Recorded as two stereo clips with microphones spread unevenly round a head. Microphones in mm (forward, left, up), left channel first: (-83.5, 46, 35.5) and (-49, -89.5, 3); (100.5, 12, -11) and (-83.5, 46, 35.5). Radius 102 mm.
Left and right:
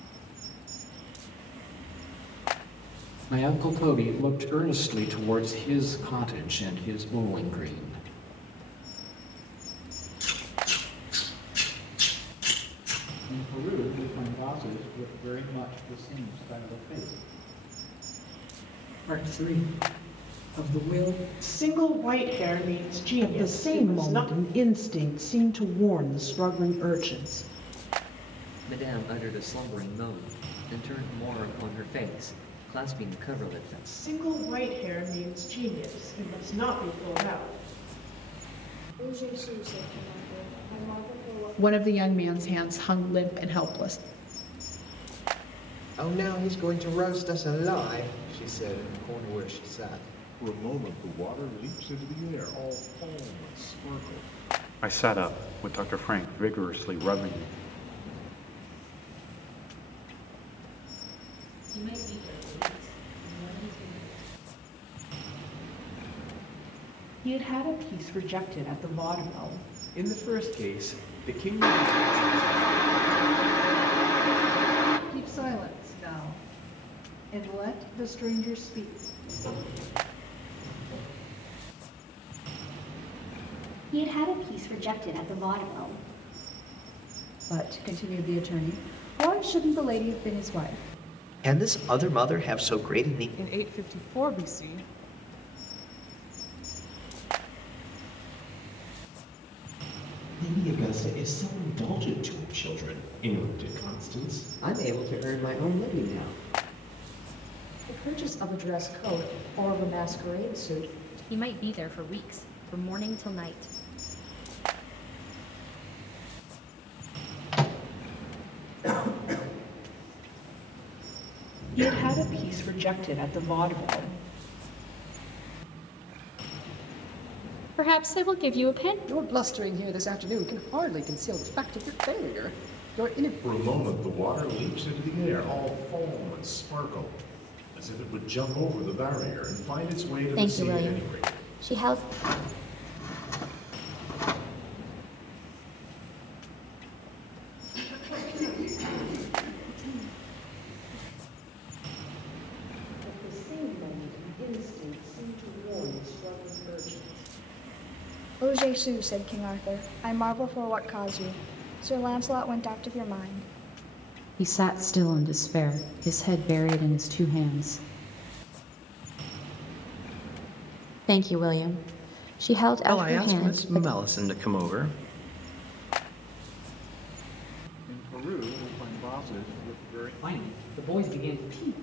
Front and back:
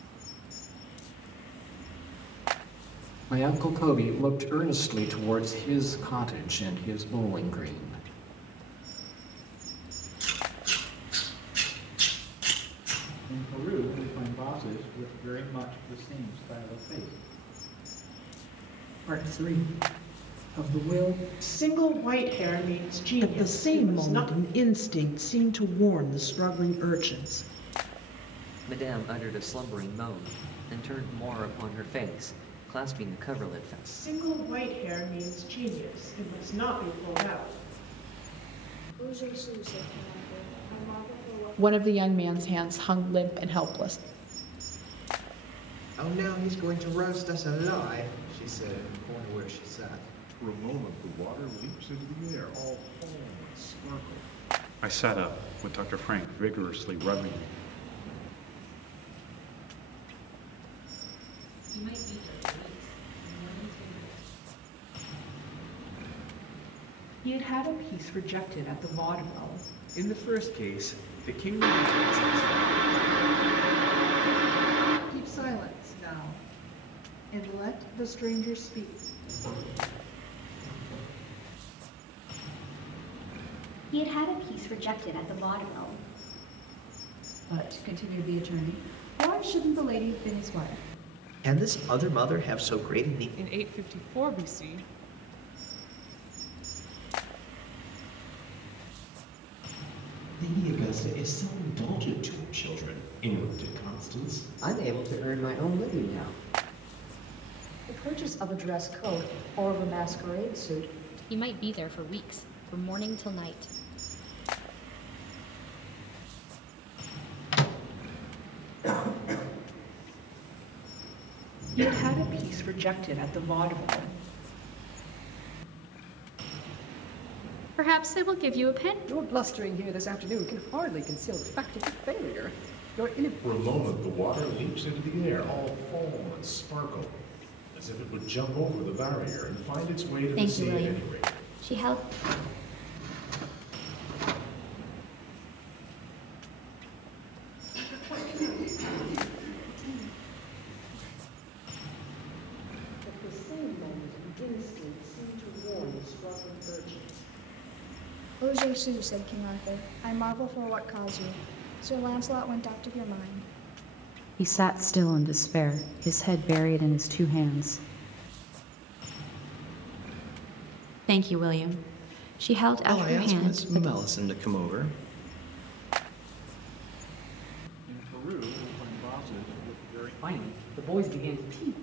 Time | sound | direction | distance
3.3 | a man speaking | 60° left | 1.7 m
10.2 | chewing | 85° left | 6 m
13.3 | a man speaking | 45° left | 1.9 m
19.1 | a man speaking | 90° left | 1.9 m
21.4 | a woman speaking | 25° left | 2.5 m
23.2 | a woman speaking | 15° left | 0.8 m
28.7 | a man speaking | 80° left | 1.2 m
33.9 | a woman speaking | 30° left | 5.5 m
39.0 | a woman speaking | 20° right | 2.5 m
41.6 | a woman speaking | 105° left | 0.8 m
46.0 | a man speaking | 155° left | 2.5 m
50.4 | a man speaking | 145° left | 1.5 m
54.8 | a man speaking | 175° right | 0.9 m
61.7 | a woman speaking | 25° right | 7.5 m
67.2 | a woman speaking | 15° left | 1.5 m
70.0 | a man speaking | 20° left | 1.4 m
71.6 | boiling | 170° left | 1.5 m
75.1 | a woman speaking | 15° left | 1.8 m
79.2 | a drawer | 50° left | 6 m
83.9 | a woman speaking | 5° right | 2.5 m
87.5 | a woman speaking | 175° right | 1.1 m
91.4 | a man speaking | 160° right | 1.0 m
93.4 | a woman speaking | 175° left | 0.6 m
100.4 | a woman speaking | 30° left | 5.5 m
104.6 | a man speaking | 50° left | 3.5 m
107.9 | a woman speaking | 80° left | 3 m
111.3 | a woman speaking | 20° left | 0.7 m
117.5 | a microwave | 15° left | 0.5 m
118.8 | a cough | 40° left | 6 m
121.8 | a woman speaking | 135° left | 2 m
127.8 | a woman speaking | 155° left | 0.7 m
129.1 | a man speaking | 100° right | 0.8 m
133.4 | a man speaking | 35° left | 4 m
140.4 | a woman speaking | 135° right | 1.0 m
142.1 | a drawer | 165° left | 1.0 m
147.6 | throat clearing | 35° left | 6.5 m
153.1 | a woman speaking | 30° right | 2 m
158.4 | a woman speaking | 155° right | 0.8 m
164.4 | a woman speaking | 30° left | 0.5 m
171.1 | a woman speaking | 175° left | 0.6 m
172.9 | a man speaking | 135° right | 0.7 m
177.9 | a man speaking | 175° left | 1.1 m
180.2 | a man speaking | 90° left | 1.2 m